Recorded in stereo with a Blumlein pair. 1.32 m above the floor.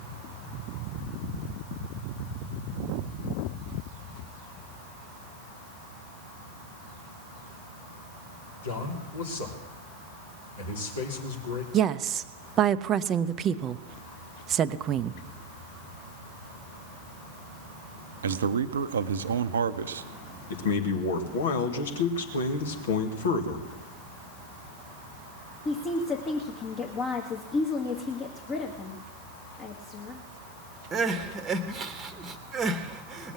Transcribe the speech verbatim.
John was silent, and his face was great. Yes, by oppressing the people, said the queen. As the reaper of his own harvest, it may be worthwhile just to explain this point further. He seems to think he can get wives as easily as he gets rid of them, I observe.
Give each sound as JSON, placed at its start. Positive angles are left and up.
{"t": 8.6, "sound": "a man speaking", "azimuth_deg": 65, "distance_m": 3.5}
{"t": 11.7, "sound": "a woman speaking", "azimuth_deg": -30, "distance_m": 0.7}
{"t": 18.2, "sound": "a man speaking", "azimuth_deg": -65, "distance_m": 0.8}
{"t": 20.5, "sound": "a man speaking", "azimuth_deg": 65, "distance_m": 1.9}
{"t": 25.6, "sound": "a woman speaking", "azimuth_deg": 30, "distance_m": 1.7}
{"t": 30.9, "sound": "crying", "azimuth_deg": -20, "distance_m": 1.2}